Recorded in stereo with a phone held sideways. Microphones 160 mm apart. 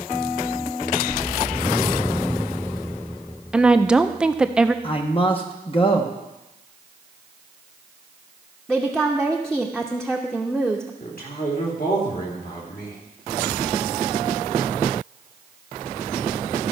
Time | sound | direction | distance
3.5 | a woman speaking | 5° right (ahead or behind) | 0.5 m
4.8 | a man speaking | 35° left (ahead or behind) | 0.9 m
8.7 | a woman speaking | centre (ahead or behind) | 0.7 m
11.0 | a man speaking | 65° left (ahead or behind) | 3 m